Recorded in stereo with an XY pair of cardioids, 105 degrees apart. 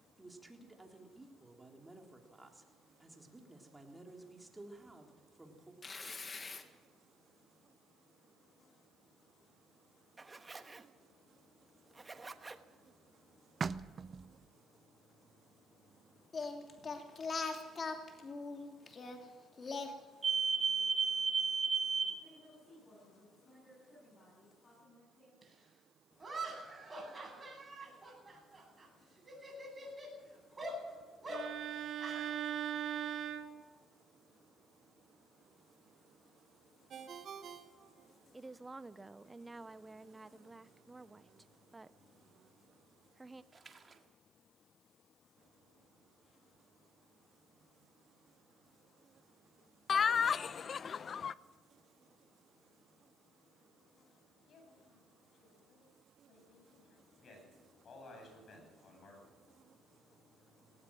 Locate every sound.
0.2 s a woman speaking: 10° right, 3.5 m
5.8 s tearing paper: 30° left, 1.8 m
10.2 s a zipper: 20° right, 1.2 m
13.6 s knocking: 35° right, 0.6 m
16.3 s singing: 40° left, 3 m
20.2 s a fire alarm: 35° right, 4.5 m
22.2 s a woman speaking: 35° left, 9.5 m
25.4 s laughter: 20° right, 9.5 m
31.3 s a violin: 65° right, 1.5 m
36.9 s a ringtone: 55° right, 1.7 m
38.3 s a woman speaking: 15° right, 0.7 m
43.5 s a splash: 25° right, 1.9 m
49.9 s laughter: 45° left, 0.6 m
54.5 s a woman speaking: 60° left, 7.5 m
57.2 s a man speaking: 50° left, 8.5 m